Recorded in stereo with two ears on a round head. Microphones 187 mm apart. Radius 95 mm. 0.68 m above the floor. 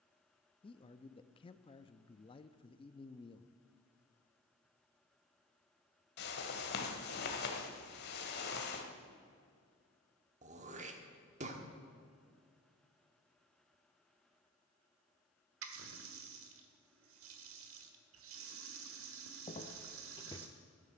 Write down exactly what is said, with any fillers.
He argued that campfires would be lighted for the evening meal.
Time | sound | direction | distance
0.6 | a man speaking | 25° left (ahead or behind) | 0.5 m
6.2 | a whoosh | 50° left (ahead or behind) | 1.7 m
10.4 | throat clearing | 35° right (ahead or behind) | 1.3 m
15.6 | a running tap | 65° right (ahead or behind) | 1.5 m
19.5 | footsteps | 30° left (ahead or behind) | 1.4 m